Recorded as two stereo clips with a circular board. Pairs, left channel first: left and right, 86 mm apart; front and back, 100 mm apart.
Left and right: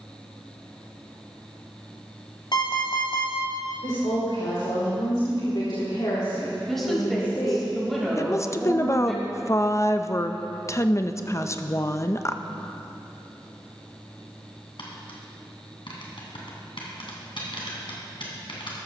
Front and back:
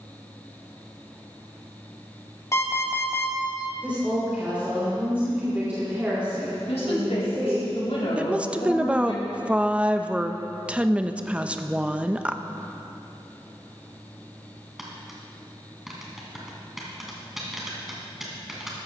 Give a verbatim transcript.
This old castle once been convicted of heresy This and is leaving the state to the It widow. must have been about five or ten minutes past one.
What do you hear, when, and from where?
2.5 s an alarm clock: 60° left, 1.9 m
3.8 s a woman speaking: 105° left, 2.5 m
6.7 s a woman speaking: 5° left, 3.5 m
8.2 s a woman speaking: 110° left, 0.5 m
14.8 s tapping: 95° left, 2.5 m